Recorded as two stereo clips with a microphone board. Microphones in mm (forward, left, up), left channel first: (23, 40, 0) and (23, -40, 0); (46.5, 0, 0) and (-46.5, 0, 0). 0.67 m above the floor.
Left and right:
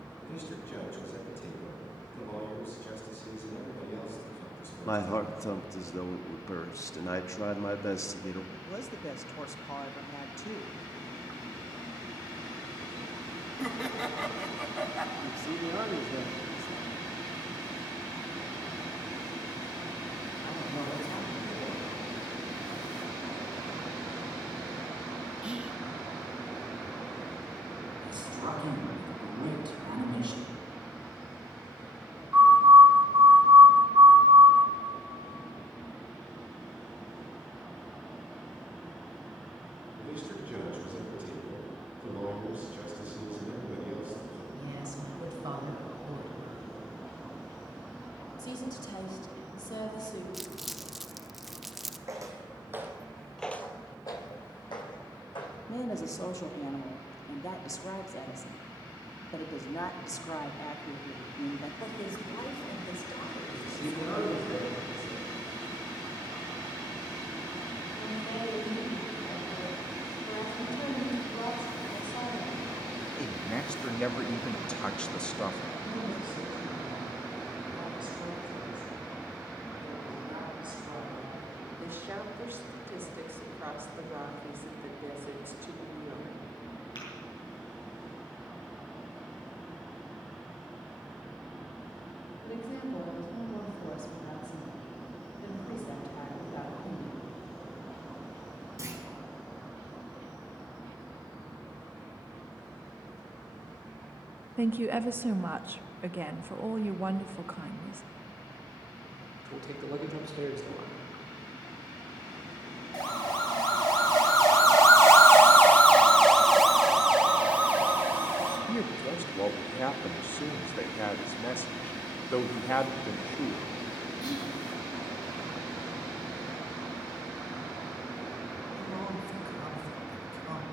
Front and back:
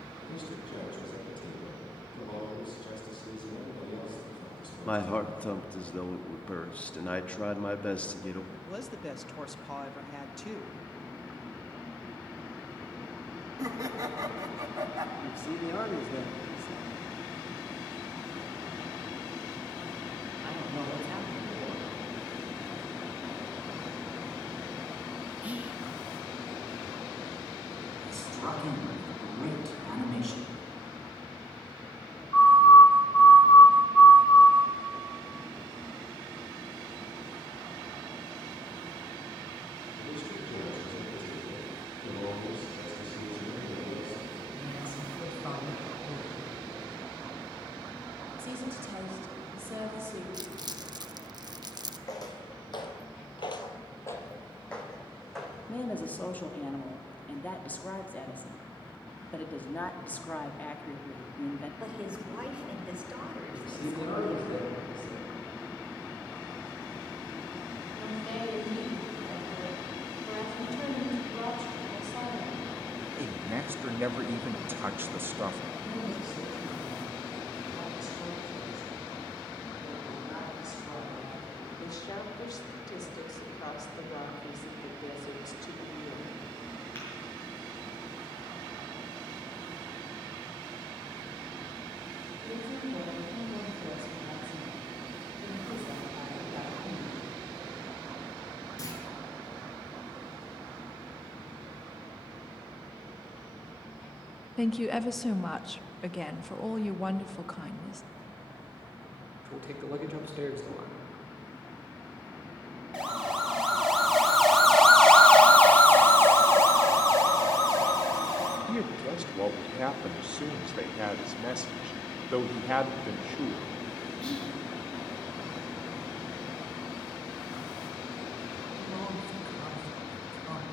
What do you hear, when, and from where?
0.2 s a man speaking: 30° left, 5.5 m
4.8 s a man speaking: 65° left, 0.8 m
8.5 s a man speaking: 85° left, 0.7 m
13.6 s laughter: 170° right, 1.1 m
15.2 s a man speaking: 55° right, 1.2 m
20.4 s a man speaking: 115° left, 1.9 m
25.4 s whispering: 140° right, 0.6 m
28.0 s a man speaking: 90° right, 4.5 m
32.3 s a siren: 30° right, 3.5 m; by 34.8 s 60° right, 5.5 m
40.0 s a man speaking: 20° right, 5.5 m
44.5 s a woman speaking: 70° right, 3 m
48.4 s a woman speaking: 120° left, 2.5 m
50.3 s crumpling: 175° right, 0.5 m
52.1 s footsteps: 45° right, 2.5 m; by 55.6 s 90° left, 3 m
55.7 s a woman speaking: 65° left, 1.2 m
61.8 s a woman speaking: 105° left, 2.5 m
63.5 s a man speaking: 30° left, 6.5 m
68.0 s a woman speaking: 85° left, 3.5 m
73.2 s a man speaking: 155° left, 0.6 m
75.8 s a woman speaking: 90° right, 7 m
81.8 s a woman speaking: 35° right, 2.0 m
87.0 s tapping: 65° left, 5.5 m
92.4 s a woman speaking: 110° left, 2.5 m
98.8 s a clunk: 45° right, 2 m
104.6 s a woman speaking: 80° right, 0.5 m
109.5 s a man speaking: 115° right, 1.6 m
112.9 s a siren: 100° left, 2.5 m; by 118.6 s 40° right, 2 m
118.7 s a man speaking: 115° left, 0.7 m
124.2 s whispering: 80° left, 1.7 m
128.8 s a man speaking: 60° right, 3 m